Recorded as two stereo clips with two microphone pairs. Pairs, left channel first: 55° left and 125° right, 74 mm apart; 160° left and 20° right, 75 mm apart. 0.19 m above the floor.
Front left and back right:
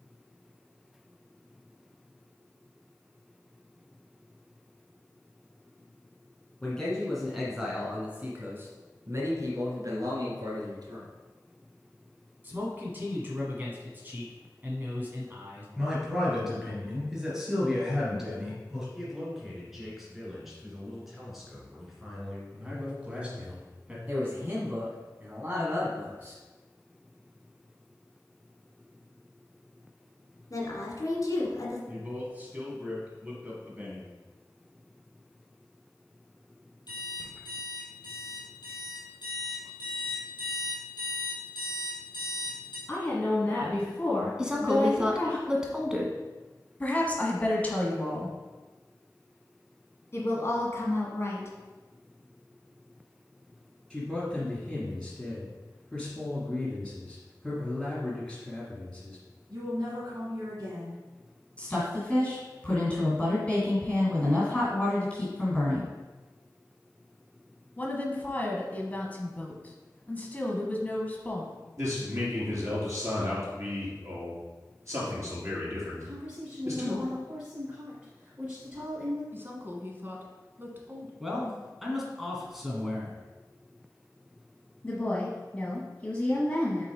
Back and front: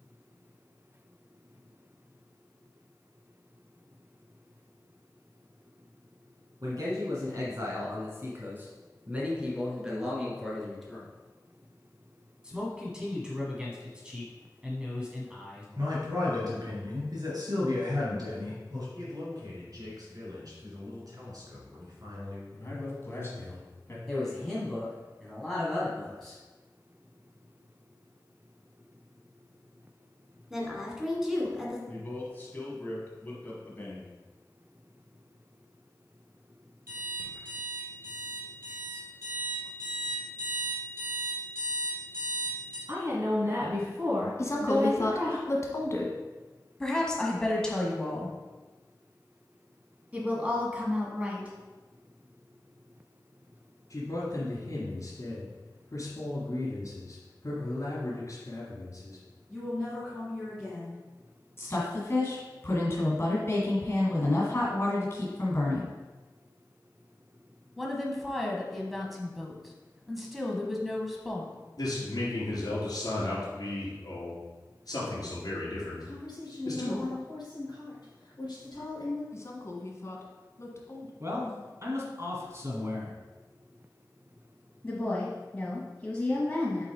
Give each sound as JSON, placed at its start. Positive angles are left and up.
{"t": 6.6, "sound": "a man speaking", "azimuth_deg": -20, "distance_m": 1.7}
{"t": 12.4, "sound": "a man speaking", "azimuth_deg": -90, "distance_m": 1.6}
{"t": 15.8, "sound": "a man speaking", "azimuth_deg": -40, "distance_m": 3.0}
{"t": 18.9, "sound": "a man speaking", "azimuth_deg": -40, "distance_m": 2.5}
{"t": 22.5, "sound": "a man speaking", "azimuth_deg": 175, "distance_m": 1.9}
{"t": 24.1, "sound": "a man speaking", "azimuth_deg": -120, "distance_m": 1.8}
{"t": 30.5, "sound": "a woman speaking", "azimuth_deg": 60, "distance_m": 1.8}
{"t": 31.9, "sound": "a man speaking", "azimuth_deg": -165, "distance_m": 1.5}
{"t": 36.9, "sound": "an alarm clock", "azimuth_deg": 40, "distance_m": 3.0}
{"t": 42.9, "sound": "a woman speaking", "azimuth_deg": 0, "distance_m": 1.3}
{"t": 44.4, "sound": "a woman speaking", "azimuth_deg": 160, "distance_m": 1.3}
{"t": 46.8, "sound": "a woman speaking", "azimuth_deg": 95, "distance_m": 1.3}
{"t": 50.1, "sound": "a woman speaking", "azimuth_deg": 40, "distance_m": 1.7}
{"t": 53.9, "sound": "a man speaking", "azimuth_deg": 145, "distance_m": 1.5}
{"t": 59.5, "sound": "a woman speaking", "azimuth_deg": -120, "distance_m": 2.0}
{"t": 61.6, "sound": "a woman speaking", "azimuth_deg": 120, "distance_m": 2.0}
{"t": 67.8, "sound": "a woman speaking", "azimuth_deg": 70, "distance_m": 1.1}
{"t": 71.8, "sound": "a man speaking", "azimuth_deg": -170, "distance_m": 3.0}
{"t": 76.0, "sound": "a woman speaking", "azimuth_deg": 175, "distance_m": 2.5}
{"t": 79.3, "sound": "a woman speaking", "azimuth_deg": -175, "distance_m": 1.4}
{"t": 81.2, "sound": "a man speaking", "azimuth_deg": -40, "distance_m": 1.7}
{"t": 84.8, "sound": "a woman speaking", "azimuth_deg": 105, "distance_m": 1.4}